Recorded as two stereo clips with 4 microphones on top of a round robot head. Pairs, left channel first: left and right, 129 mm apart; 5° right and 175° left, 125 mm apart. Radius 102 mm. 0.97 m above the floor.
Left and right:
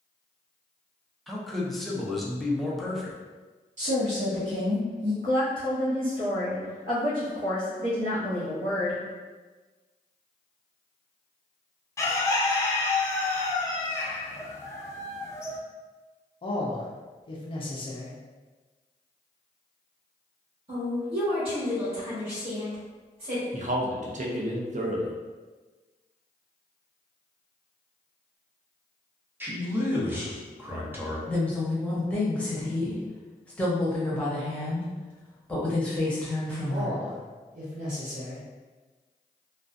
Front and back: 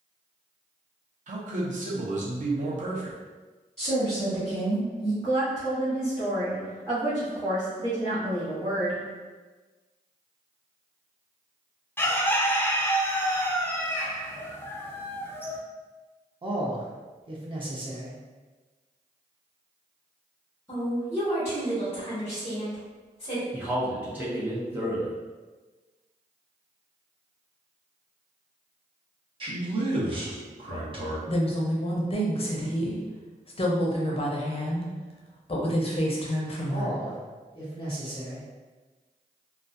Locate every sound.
1.3 s a man speaking: straight behind, 0.7 m
3.8 s a woman speaking: 90° right, 1.6 m
5.2 s a woman speaking: 75° right, 1.1 m
12.0 s a bird: 50° left, 0.5 m
16.4 s a man speaking: 135° left, 0.6 m
20.7 s a woman speaking: 65° right, 1.1 m
23.5 s a man speaking: 110° right, 0.6 m
29.4 s a man speaking: 160° right, 1.0 m
31.3 s a woman speaking: 15° left, 0.7 m
36.7 s a man speaking: 70° right, 0.8 m